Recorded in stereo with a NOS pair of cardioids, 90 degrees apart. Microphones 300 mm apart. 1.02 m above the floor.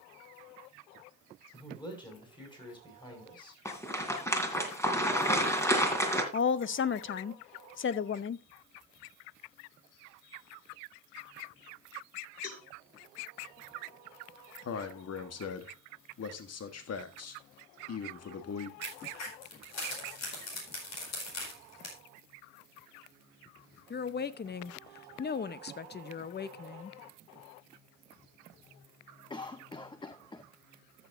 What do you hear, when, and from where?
1.5 s a man speaking: 15° left, 5.5 m
3.6 s a rattle: 10° left, 2.5 m
6.3 s a woman speaking: 40° left, 0.8 m
12.4 s a cowbell: 50° left, 1.5 m
14.7 s a man speaking: 50° left, 1.4 m
18.8 s a crack: 55° left, 5 m
23.9 s a woman speaking: 35° left, 0.8 m
29.3 s a cough: 15° left, 0.8 m